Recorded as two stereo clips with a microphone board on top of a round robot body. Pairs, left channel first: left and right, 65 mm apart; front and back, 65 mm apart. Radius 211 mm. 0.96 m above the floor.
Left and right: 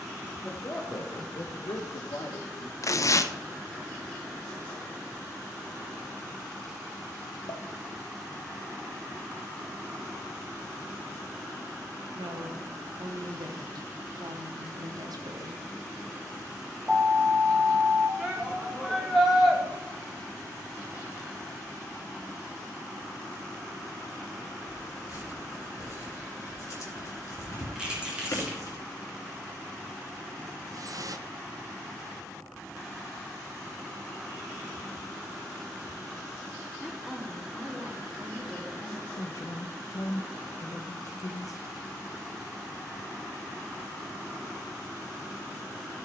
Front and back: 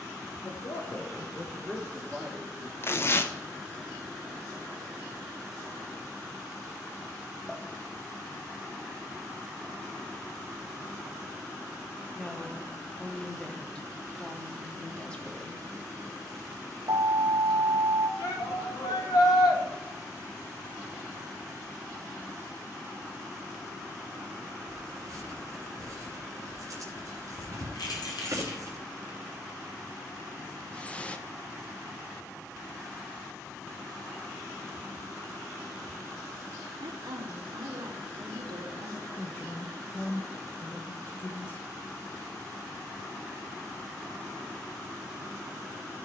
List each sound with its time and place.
0.4 s a man speaking: 15° left, 1.7 m; by 2.7 s 100° left, 3.5 m
2.8 s tearing paper: 50° left, 1.3 m
7.5 s a pop: 85° left, 0.9 m
12.2 s a woman speaking: 70° right, 2.5 m
16.9 s an alarm: 170° right, 3.5 m
18.2 s a shout: 5° right, 5 m
24.7 s tearing paper: 135° left, 3 m
27.8 s keys jangling: 15° right, 3.5 m
30.7 s dripping: 70° right, 1.2 m
36.8 s a woman speaking: 175° right, 3.5 m
39.2 s a man speaking: 60° left, 1.1 m